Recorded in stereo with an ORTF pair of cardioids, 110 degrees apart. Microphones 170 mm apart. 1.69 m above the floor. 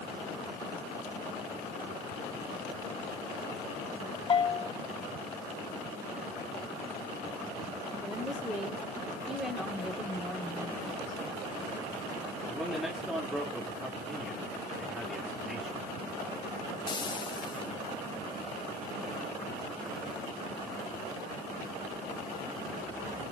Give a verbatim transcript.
In this way, he went on getting more and more. When the next dawn broke over Carthagena, they had the explanation.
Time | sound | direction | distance
4.3 | a bell | 30° left | 0.5 m
8.0 | a woman speaking | 5° right | 5 m
12.5 | a man speaking | 5° right | 4 m
16.9 | frying | 25° left | 1.7 m